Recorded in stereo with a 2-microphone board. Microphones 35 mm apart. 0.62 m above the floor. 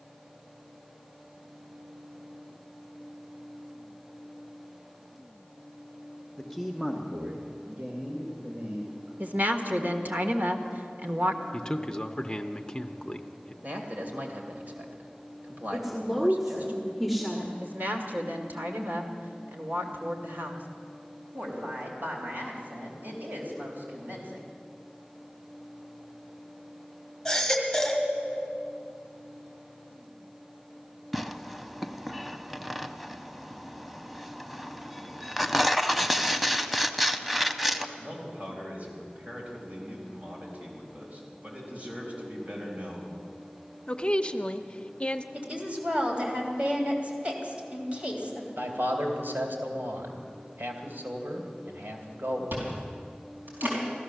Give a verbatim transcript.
The key Montfort gained the name. His master then tied him up and walked. He took his offered hand mechanically. They acted as might have been expected. Complied. It's loathsome, he shuddered. His master then tied him up and walked toward the house. Fortified by my accent, it is most convincing. Milk powder is a comparatively new commodity with us, but it deserves to be better known. Occasionally, and it is as well to have bayonets fixed in case of... My father possessed a wand, half of silver and half of gold.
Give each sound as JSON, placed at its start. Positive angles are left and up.
{"t": 6.4, "sound": "a man speaking", "side_deg": 10, "distance_m": 1.1}
{"t": 9.2, "sound": "a woman speaking", "side_deg": -60, "distance_m": 1.4}
{"t": 11.5, "sound": "a man speaking", "side_deg": 20, "distance_m": 0.6}
{"t": 13.6, "sound": "a man speaking", "side_deg": -55, "distance_m": 2.5}
{"t": 15.7, "sound": "a woman speaking", "side_deg": -5, "distance_m": 1.5}
{"t": 17.6, "sound": "a woman speaking", "side_deg": -65, "distance_m": 2.0}
{"t": 21.3, "sound": "a woman speaking", "side_deg": -65, "distance_m": 4.5}
{"t": 27.2, "sound": "a baby crying", "side_deg": 10, "distance_m": 2.0}
{"t": 31.1, "sound": "tearing paper", "side_deg": -5, "distance_m": 0.5}
{"t": 38.0, "sound": "a man speaking", "side_deg": -45, "distance_m": 4.5}
{"t": 43.9, "sound": "a woman speaking", "side_deg": 35, "distance_m": 0.6}
{"t": 45.3, "sound": "a woman speaking", "side_deg": -40, "distance_m": 3.0}
{"t": 48.6, "sound": "a man speaking", "side_deg": -75, "distance_m": 2.5}
{"t": 52.5, "sound": "chewing", "side_deg": -70, "distance_m": 4.5}